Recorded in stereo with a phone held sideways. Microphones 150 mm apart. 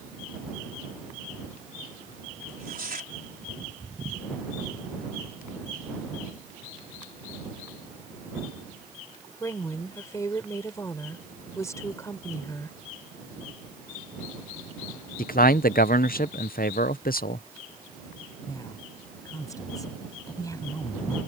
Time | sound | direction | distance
2.4 | tearing paper | 75° right (ahead or behind) | ?
9.4 | a woman speaking | 20° left (ahead or behind) | ?
15.2 | a man speaking | 75° left (ahead or behind) | ?
18.5 | a woman speaking | 25° left (ahead or behind) | ?